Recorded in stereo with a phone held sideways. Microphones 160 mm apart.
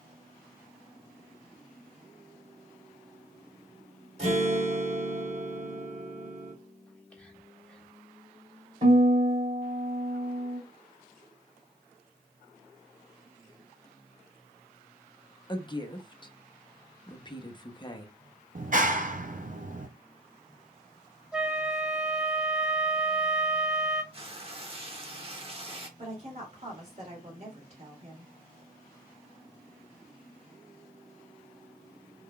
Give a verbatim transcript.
A gift, repeated Fouquet. But I cannot promise that I will never tell him.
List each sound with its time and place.
4.2 s a guitar: 45° right (ahead or behind), 2 m
6.9 s whispering: 10° left (ahead or behind), 1.5 m
8.8 s a guitar: 45° right (ahead or behind), 2.5 m
15.5 s a woman speaking: 30° left (ahead or behind), 0.7 m
18.6 s a clap: 55° right (ahead or behind), 0.6 m
21.3 s a flute: 5° right (ahead or behind), 0.9 m
24.1 s frying: 35° right (ahead or behind), 1.0 m
26.0 s a woman speaking: 40° right (ahead or behind), 2 m